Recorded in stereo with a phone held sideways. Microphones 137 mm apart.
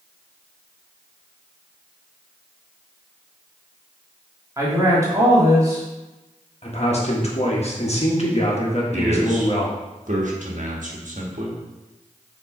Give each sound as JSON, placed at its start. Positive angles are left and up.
{"t": 4.6, "sound": "a man speaking", "side_deg": -25, "distance_m": 1.7}
{"t": 6.6, "sound": "a man speaking", "side_deg": 50, "distance_m": 1.5}
{"t": 8.9, "sound": "a man speaking", "side_deg": -70, "distance_m": 1.1}